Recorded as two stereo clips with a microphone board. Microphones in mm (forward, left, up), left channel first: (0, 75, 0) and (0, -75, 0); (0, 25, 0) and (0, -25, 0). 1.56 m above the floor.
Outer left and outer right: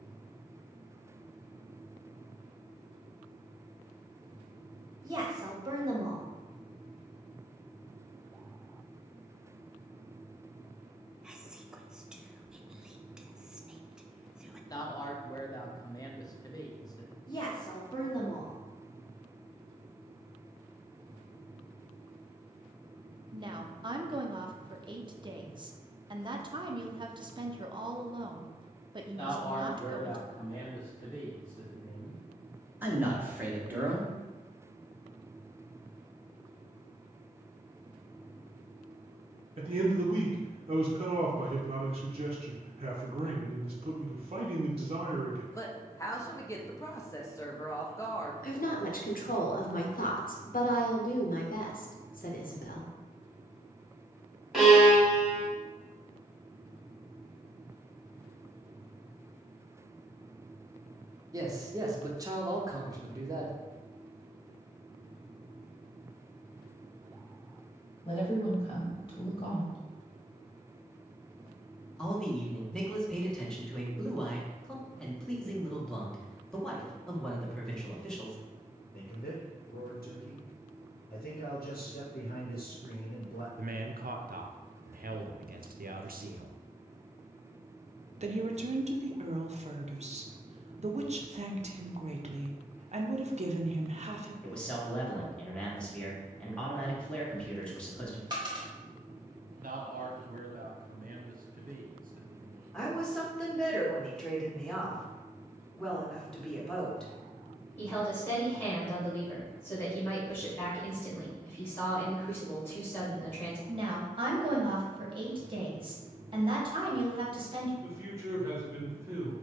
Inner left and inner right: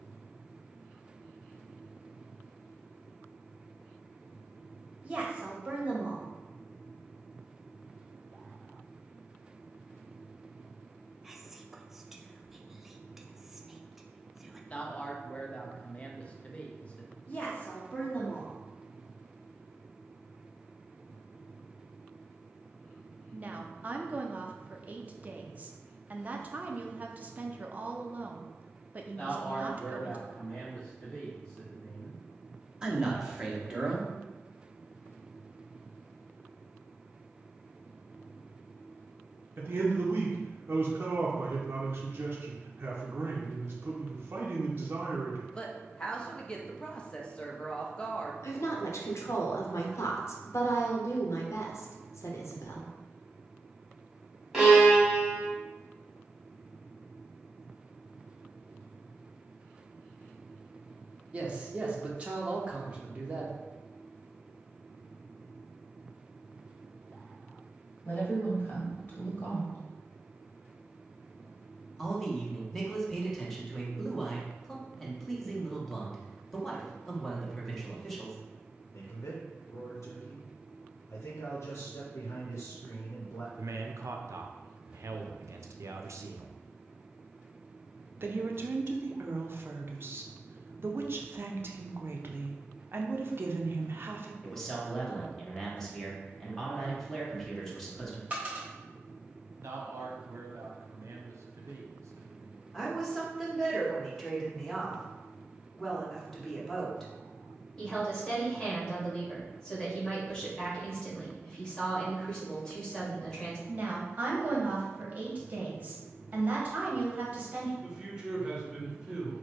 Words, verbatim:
Yes, I'll burn them all. A sequence to it leaped and snaked through it. Thou art where thou commandest to be. Yes, I'll burn them all. Now, I'm going off for eight days, and that time you'll have to spend here all alone. But you thou must art not where thou commandest to be, said the maiden. I'm not afraid, girl. At the end of the week, I was cut off by hypnotic suggestion, half a grain, and is put into fighting the desire again. But how should we get the process server off guard? I've not much control of my thoughts, but I'll do my best, said Isabel. Yes, yes, but child, all comers would do that. Let everyone come to look on. All the evening, Nicholas paid attention to a blue-eyed, plump, and pleasing little blonde, the wife of one of the provincial officials. Named it, roared Turkey. I think I'll just step behind his screen and black. The man caught Pop and held him against the outer ceiling. Then he returned to the Earl Fergus. The witch thanked him greatly, and would have given him half a... It was self-leveling in an atmosphere, and automatic flare computers were supposed to... Thou art where thou commandest to be. I was something better when he traded me off. Well enough to be a boat. He held a steady hand on the lever, so that he might push it back instantly if he saw in the crucible too sudden a trans... Now, I'm going off for eight days, and that time you'll have to spend... The future has been filled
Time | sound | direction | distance
5.0 | a woman speaking | 25° right (ahead or behind) | 1.1 m
11.2 | whispering | 5° right (ahead or behind) | 0.5 m
14.7 | a man speaking | 25° left (ahead or behind) | 0.7 m
17.3 | a woman speaking | 30° left (ahead or behind) | 1.2 m
23.3 | a woman speaking | 30° right (ahead or behind) | 0.6 m
29.2 | a man speaking | 30° left (ahead or behind) | 1.5 m
32.8 | a man speaking | 15° right (ahead or behind) | 1.0 m
39.6 | a man speaking | 40° right (ahead or behind) | 0.7 m
45.5 | a woman speaking | 20° left (ahead or behind) | 0.7 m
48.4 | a woman speaking | 70° left (ahead or behind) | 0.8 m
54.5 | a violin | 5° right (ahead or behind) | 1.6 m
61.3 | a man speaking | 25° right (ahead or behind) | 0.9 m
68.0 | a woman speaking | 40° left (ahead or behind) | 1.6 m
72.0 | a man speaking | 5° left (ahead or behind) | 1.1 m
78.9 | a man speaking | 85° left | 0.9 m
83.6 | a man speaking | 80° right | 0.6 m
88.2 | a woman speaking | 50° right (ahead or behind) | 0.6 m
94.4 | a man speaking | 5° left (ahead or behind) | 1.2 m
98.3 | a dropped coin | 30° right (ahead or behind) | 1.1 m
99.6 | a man speaking | 70° right (ahead or behind) | 0.8 m
102.7 | a woman speaking | 5° left (ahead or behind) | 1.3 m
107.8 | a woman speaking | 15° left (ahead or behind) | 2.0 m
113.7 | a woman speaking | 35° right (ahead or behind) | 1.2 m
117.8 | a man speaking | 20° right (ahead or behind) | 1.0 m